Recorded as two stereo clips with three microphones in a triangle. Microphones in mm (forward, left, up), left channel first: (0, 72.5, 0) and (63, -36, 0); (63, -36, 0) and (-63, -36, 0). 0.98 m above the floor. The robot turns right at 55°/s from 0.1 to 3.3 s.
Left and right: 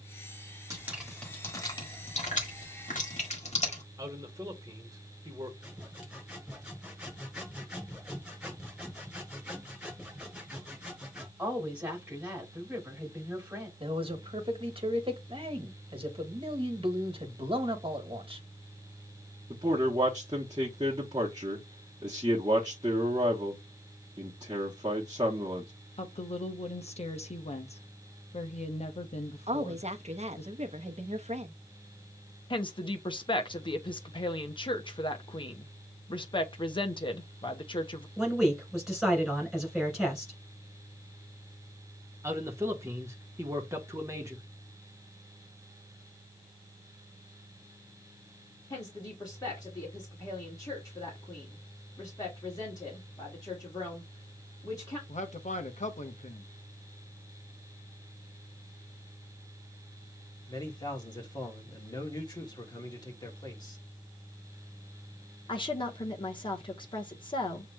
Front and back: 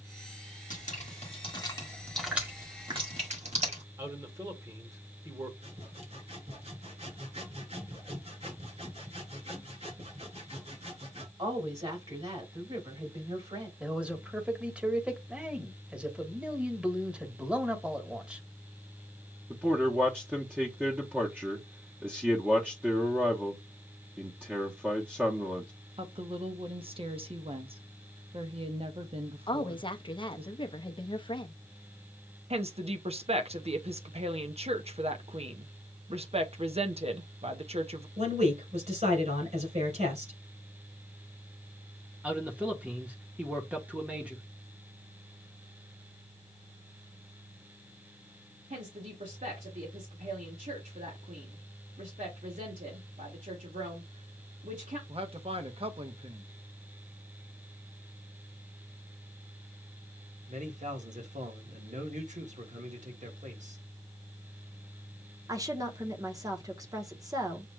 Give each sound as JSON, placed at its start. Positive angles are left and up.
{"t": 0.7, "sound": "dripping", "azimuth_deg": 10, "distance_m": 1.7}
{"t": 4.0, "sound": "a man speaking", "azimuth_deg": -120, "distance_m": 1.4}
{"t": 5.6, "sound": "sawing", "azimuth_deg": -145, "distance_m": 4.0}
{"t": 11.4, "sound": "a woman speaking", "azimuth_deg": -140, "distance_m": 2.0}
{"t": 13.8, "sound": "a man speaking", "azimuth_deg": -100, "distance_m": 1.2}
{"t": 19.5, "sound": "a man speaking", "azimuth_deg": -105, "distance_m": 1.0}
{"t": 26.0, "sound": "a woman speaking", "azimuth_deg": 145, "distance_m": 0.9}
{"t": 29.5, "sound": "a woman speaking", "azimuth_deg": -45, "distance_m": 0.7}
{"t": 32.5, "sound": "a woman speaking", "azimuth_deg": 160, "distance_m": 0.7}
{"t": 38.2, "sound": "a man speaking", "azimuth_deg": -150, "distance_m": 4.0}
{"t": 42.2, "sound": "a man speaking", "azimuth_deg": -110, "distance_m": 0.9}
{"t": 48.7, "sound": "a woman speaking", "azimuth_deg": 180, "distance_m": 1.9}
{"t": 55.1, "sound": "a man speaking", "azimuth_deg": 140, "distance_m": 0.8}
{"t": 60.5, "sound": "a man speaking", "azimuth_deg": 175, "distance_m": 1.4}
{"t": 65.5, "sound": "a woman speaking", "azimuth_deg": 135, "distance_m": 0.9}